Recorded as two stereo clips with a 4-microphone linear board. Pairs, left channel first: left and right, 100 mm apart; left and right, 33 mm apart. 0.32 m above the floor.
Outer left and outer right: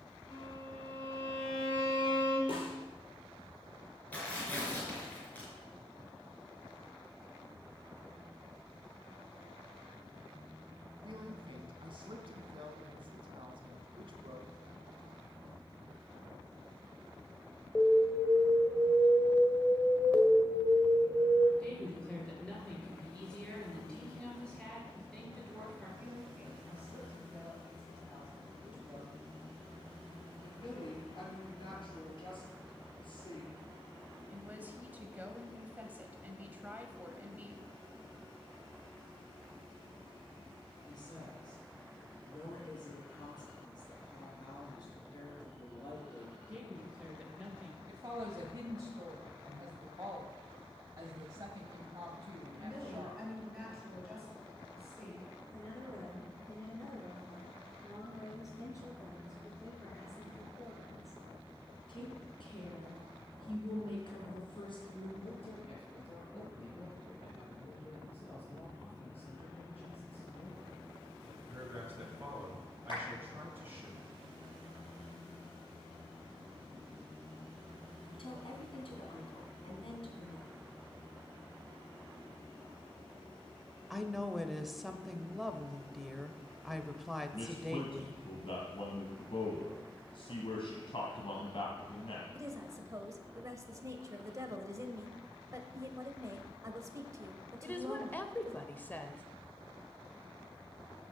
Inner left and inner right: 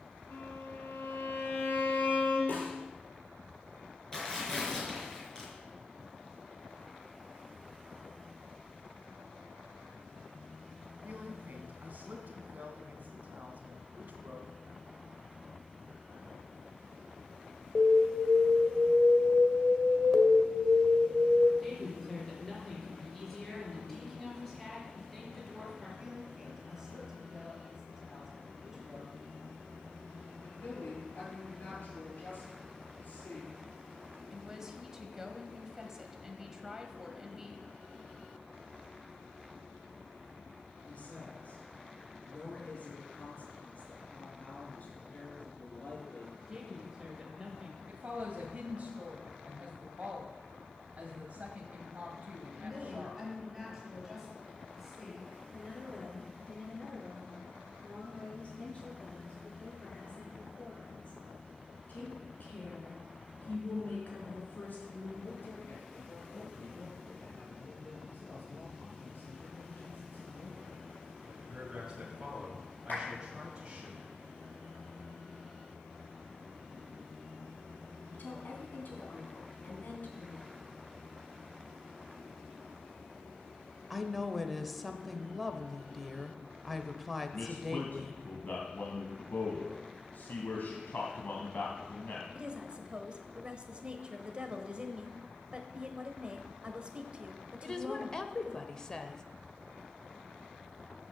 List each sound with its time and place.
0.3 s a violin: 70° left (ahead or behind), 3.5 m
2.5 s a snare drum: 60° left (ahead or behind), 3.5 m
4.1 s tearing paper: 15° left (ahead or behind), 4.5 m
11.0 s a man speaking: 60° right (ahead or behind), 2 m
17.8 s an alarm: 10° left (ahead or behind), 1.9 m
21.6 s a woman speaking: 10° left (ahead or behind), 5.5 m
26.0 s a man speaking: 10° right (ahead or behind), 5.5 m
30.4 s a woman speaking: 55° left (ahead or behind), 6.5 m
34.3 s a woman speaking: 15° right (ahead or behind), 1.6 m
40.9 s a woman speaking: 45° left (ahead or behind), 4 m
46.5 s a woman speaking: 15° right (ahead or behind), 1.7 m
47.9 s a woman speaking: 40° right (ahead or behind), 1.7 m
52.5 s a woman speaking: centre (ahead or behind), 6 m
55.5 s a woman speaking: 35° left (ahead or behind), 5.5 m
61.9 s a woman speaking: 60° left (ahead or behind), 5 m
65.2 s a man speaking: 75° left (ahead or behind), 4.5 m
71.2 s a man speaking: 25° right (ahead or behind), 2.5 m
72.9 s a clap: 50° left (ahead or behind), 7 m
78.1 s a woman speaking: 65° left (ahead or behind), 3 m
83.9 s a woman speaking: centre (ahead or behind), 0.9 m
87.3 s a man speaking: 65° left (ahead or behind), 2.0 m
92.3 s a woman speaking: 35° right (ahead or behind), 1.2 m
97.6 s a woman speaking: 20° left (ahead or behind), 0.9 m